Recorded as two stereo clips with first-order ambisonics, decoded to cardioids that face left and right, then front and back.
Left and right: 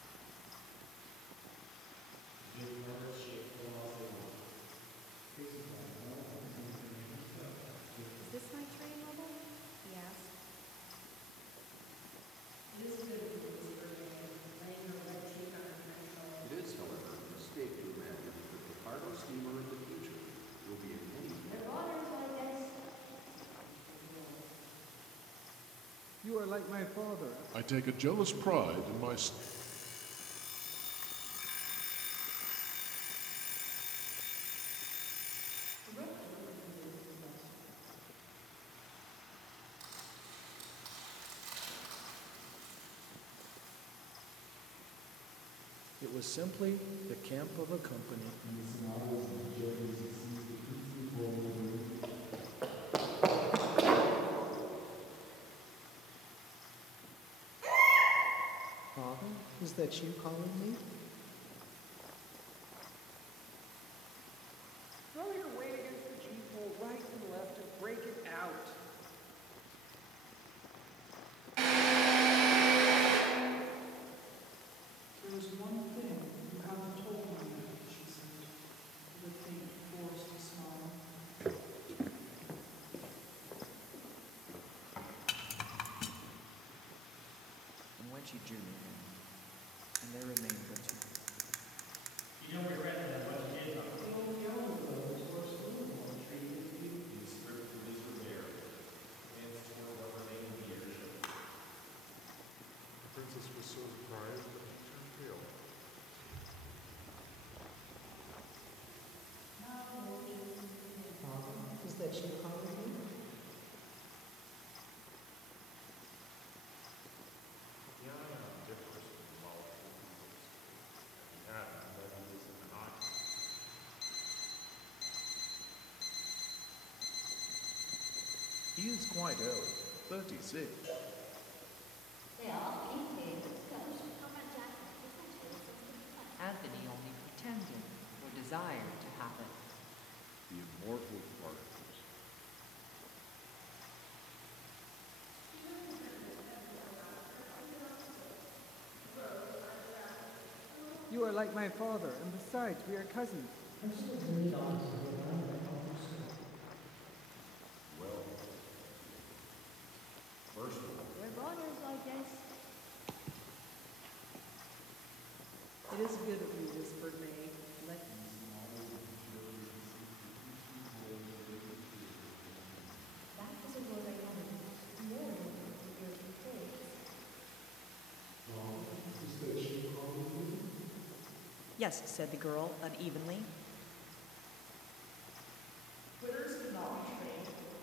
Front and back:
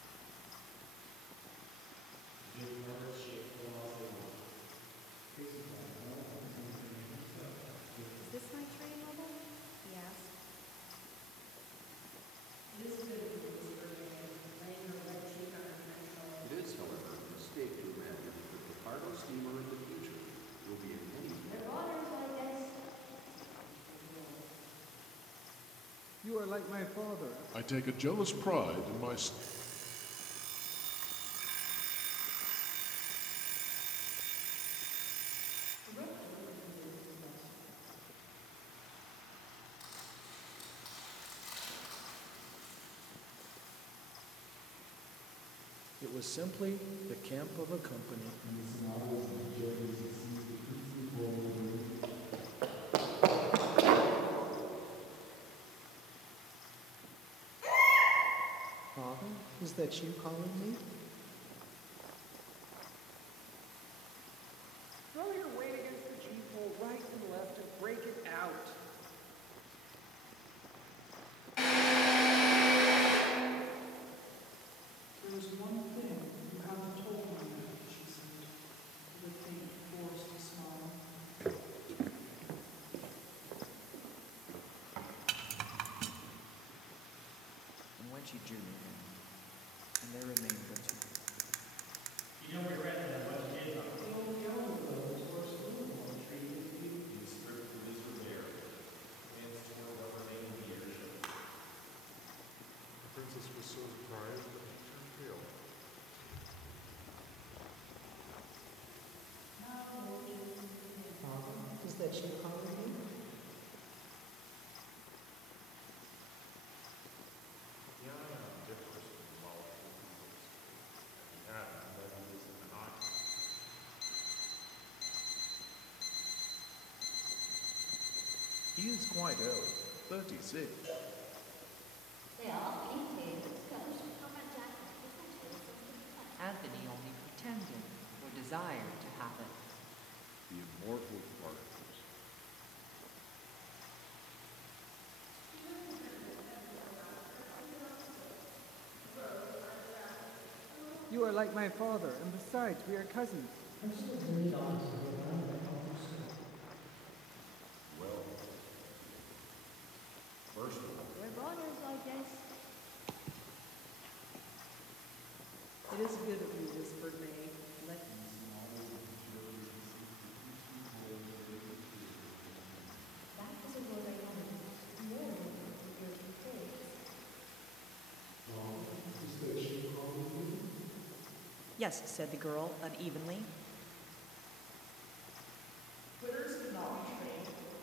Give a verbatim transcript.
Is this my train level? He asked. It is good for this version, laying your red cheek on her control. It is, however, a mistake to imagine that the cargo steamer of the future will be in any way. Water like this. You are like my father. I take a jealous pride in my... St- It was simply the camp of a company. Father, is that you calling me? Throw your weight against the G-pole right and left and break it out. There is one thing you haven't told me yet, she said, with a faint, forced smile. And when she drew me in, and there remained but two. You don't regret that much, did you? The only other of those was a little more treated. He stripped the lizard bare, hands tore rubber nailed the airship. The princess was so surprised that she turned pale. Father, is that you calling me? Yeah, I am different from all of you. Yeah, but he is in the night. He is quite old, thirty-six. They are painted. Anthony only pretended or desired to have it. The immortal particles. You are like my father, and besides, we are cousins. Well, first of all, we're brothers, I guess. It is good of you, whispered May. Let me That is a word I haven't more than your praise. Mom, is that she calling you? Yes, said the girl unevenly. Twitter's not trained.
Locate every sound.
2.4 s a man speaking: 85° left, 7 m
5.4 s a man speaking: 25° left, 7 m
8.2 s a woman speaking: 25° right, 1.1 m
12.7 s a woman speaking: 65° left, 5.5 m
16.4 s a man speaking: 150° right, 2 m
21.4 s a woman speaking: 40° left, 5 m
26.2 s a man speaking: 75° right, 0.5 m
27.5 s a man speaking: 75° right, 0.7 m
29.4 s an alarm clock: 145° left, 1.1 m
35.9 s a woman speaking: 15° right, 4 m
39.8 s crushing: 60° right, 6.5 m
46.0 s a man speaking: 110° right, 0.7 m
48.4 s a man speaking: 35° left, 4.5 m
52.0 s running footsteps: 175° left, 2.0 m; by 54.1 s 165° right, 3.5 m
57.6 s a baby crying: 20° right, 5.5 m
59.0 s a man speaking: 95° left, 0.7 m
65.1 s a woman speaking: 170° right, 1.4 m
71.6 s a drill: 45° right, 4.5 m
75.2 s a woman speaking: 20° left, 2.5 m
81.4 s footsteps: 110° right, 0.7 m; by 85.2 s 160° left, 2.5 m
85.3 s a rattle: 140° left, 0.8 m
88.0 s a man speaking: 10° right, 0.8 m
90.0 s cutlery clinking: 150° right, 0.7 m
92.4 s a man speaking: 85° left, 6.5 m
94.0 s a woman speaking: 35° left, 7 m
97.1 s a man speaking: 5° left, 4 m
101.2 s crushing: 85° left, 2 m
103.0 s a man speaking: 50° left, 1.6 m
106.2 s a child speaking: 10° right, 4.5 m
109.6 s a woman speaking: 15° left, 5.5 m
111.2 s a man speaking: 175° right, 2.5 m
118.0 s a man speaking: 50° left, 2.5 m
123.0 s an alarm clock: 45° left, 3 m
128.8 s a man speaking: 25° left, 0.7 m
130.8 s a cowbell: 55° left, 6.5 m
132.4 s a woman speaking: 135° left, 3 m
134.2 s a woman speaking: 115° right, 3 m
136.4 s a woman speaking: 115° left, 1.1 m
140.5 s a man speaking: 35° left, 0.7 m
145.5 s a woman speaking: 50° left, 6.5 m
151.1 s a man speaking: 165° left, 0.5 m
153.8 s a man speaking: 35° left, 3 m
157.8 s a man speaking: 160° left, 3 m
161.2 s a woman speaking: 45° left, 0.9 m
163.1 s footsteps: 155° right, 0.9 m; by 166.2 s 5° right, 2.5 m
165.9 s a woman speaking: 50° right, 0.9 m
168.1 s a man speaking: 175° right, 4.5 m
173.3 s a woman speaking: 25° right, 3 m
178.5 s a man speaking: 15° right, 6.5 m
181.8 s a man speaking: 95° left, 0.6 m
186.2 s a woman speaking: 45° left, 4 m